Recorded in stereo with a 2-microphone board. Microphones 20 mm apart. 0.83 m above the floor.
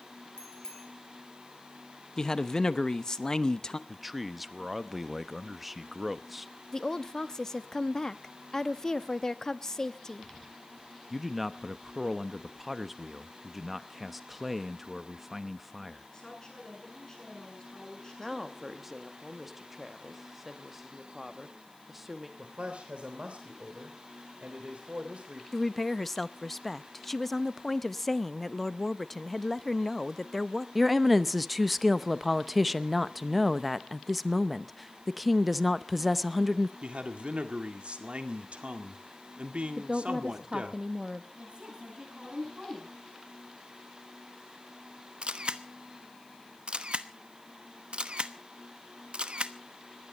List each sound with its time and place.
0.4 s a bicycle bell: 30° left (ahead or behind), 5.5 m
2.2 s a man speaking: 35° left (ahead or behind), 0.8 m
3.9 s a man speaking: 10° right (ahead or behind), 0.7 m
6.7 s a woman speaking: 30° left (ahead or behind), 0.9 m
11.1 s a man speaking: 5° right (ahead or behind), 0.7 m
16.1 s a woman speaking: 30° left (ahead or behind), 8 m
18.2 s a woman speaking: 10° right (ahead or behind), 1.6 m
22.4 s a man speaking: 75° right (ahead or behind), 3 m
25.5 s a woman speaking: 10° left (ahead or behind), 0.6 m
30.8 s a woman speaking: 5° right (ahead or behind), 0.7 m
36.8 s a man speaking: 70° right (ahead or behind), 2 m
39.8 s a woman speaking: 25° right (ahead or behind), 0.8 m
41.4 s a woman speaking: 50° right (ahead or behind), 10 m
45.2 s a camera shutter: 55° right (ahead or behind), 1.0 m